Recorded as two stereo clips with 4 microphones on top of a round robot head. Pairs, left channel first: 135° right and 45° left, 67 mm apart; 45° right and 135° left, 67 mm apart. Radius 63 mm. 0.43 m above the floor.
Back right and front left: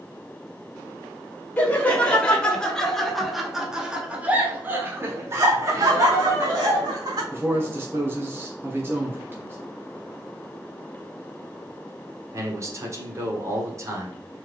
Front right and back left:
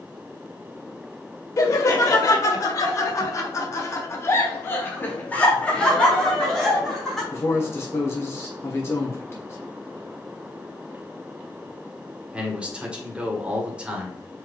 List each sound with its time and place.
1.6 s laughter: 70° right, 2.5 m; by 7.2 s 45° left, 2.5 m
7.3 s a man speaking: straight ahead, 1.9 m
12.3 s a man speaking: 65° left, 2.0 m